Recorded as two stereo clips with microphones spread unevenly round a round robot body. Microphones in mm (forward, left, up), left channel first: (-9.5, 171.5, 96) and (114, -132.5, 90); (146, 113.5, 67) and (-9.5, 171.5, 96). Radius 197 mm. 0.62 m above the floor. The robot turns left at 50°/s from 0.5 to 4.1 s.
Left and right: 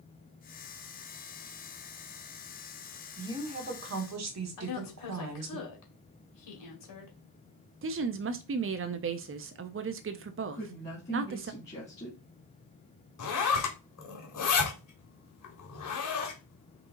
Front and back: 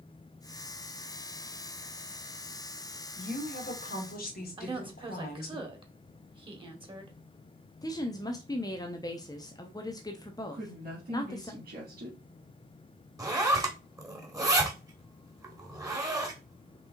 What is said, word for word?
You have accomplished these different I don't suppose crimes. I could, he answered. Decisions must be made on the basis of what is good for both. Could nothing not be the suggested?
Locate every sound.
3.2 s a woman speaking: 15° left, 1.7 m; by 5.6 s 30° right, 1.7 m
4.6 s a woman speaking: 95° left, 2 m
7.8 s a woman speaking: 50° right, 0.6 m
10.5 s a woman speaking: straight behind, 1.8 m
13.2 s a zipper: 85° left, 1.7 m